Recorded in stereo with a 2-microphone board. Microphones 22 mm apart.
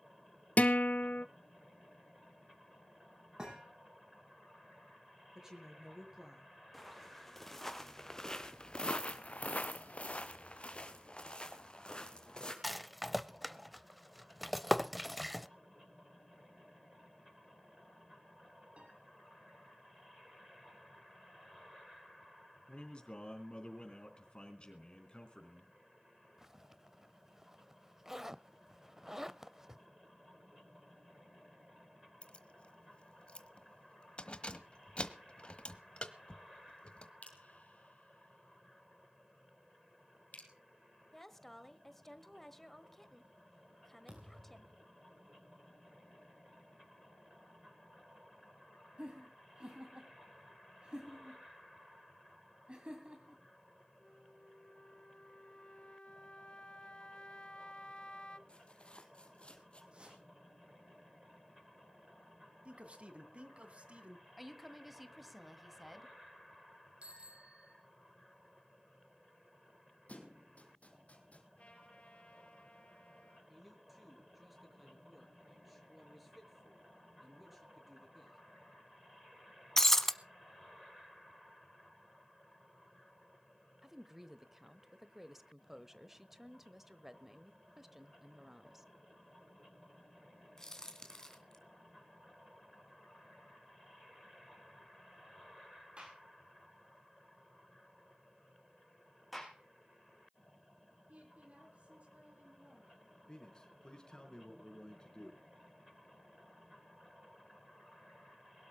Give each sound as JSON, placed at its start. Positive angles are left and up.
{"t": 0.6, "sound": "a guitar", "side_deg": 80, "distance_m": 0.9}
{"t": 3.4, "sound": "a thud", "side_deg": -35, "distance_m": 7.5}
{"t": 5.3, "sound": "a woman speaking", "side_deg": -20, "distance_m": 6.0}
{"t": 6.7, "sound": "footsteps", "side_deg": 5, "distance_m": 4.0}
{"t": 12.6, "sound": "a rattle", "side_deg": -5, "distance_m": 0.6}
{"t": 18.8, "sound": "a piano", "side_deg": -60, "distance_m": 5.5}
{"t": 22.7, "sound": "a man speaking", "side_deg": 40, "distance_m": 3.0}
{"t": 26.4, "sound": "a zipper", "side_deg": -20, "distance_m": 0.6}
{"t": 32.2, "sound": "keys jangling", "side_deg": 45, "distance_m": 1.1}
{"t": 37.2, "sound": "dripping", "side_deg": 85, "distance_m": 3.5}
{"t": 41.1, "sound": "a woman speaking", "side_deg": 10, "distance_m": 1.4}
{"t": 44.1, "sound": "a thud", "side_deg": -85, "distance_m": 5.5}
{"t": 49.0, "sound": "laughter", "side_deg": -45, "distance_m": 2.5}
{"t": 54.0, "sound": "a flute", "side_deg": 40, "distance_m": 0.9}
{"t": 58.5, "sound": "tearing paper", "side_deg": 50, "distance_m": 2.5}
{"t": 59.9, "sound": "a whoosh", "side_deg": -45, "distance_m": 5.0}
{"t": 62.6, "sound": "a man speaking", "side_deg": -60, "distance_m": 2.0}
{"t": 64.4, "sound": "a woman speaking", "side_deg": -5, "distance_m": 1.8}
{"t": 67.0, "sound": "a bicycle bell", "side_deg": -55, "distance_m": 8.5}
{"t": 70.1, "sound": "a thud", "side_deg": 75, "distance_m": 2.5}
{"t": 71.6, "sound": "a trumpet", "side_deg": 65, "distance_m": 5.0}
{"t": 73.5, "sound": "a man speaking", "side_deg": -5, "distance_m": 6.5}
{"t": 79.8, "sound": "breaking glass", "side_deg": 15, "distance_m": 0.9}
{"t": 83.8, "sound": "a woman speaking", "side_deg": -15, "distance_m": 0.9}
{"t": 90.6, "sound": "a crack", "side_deg": 25, "distance_m": 3.0}
{"t": 96.0, "sound": "a gunshot", "side_deg": -45, "distance_m": 4.5}
{"t": 99.3, "sound": "a gunshot", "side_deg": -5, "distance_m": 5.0}
{"t": 101.1, "sound": "a woman speaking", "side_deg": -85, "distance_m": 10.0}
{"t": 103.3, "sound": "a man speaking", "side_deg": 30, "distance_m": 4.5}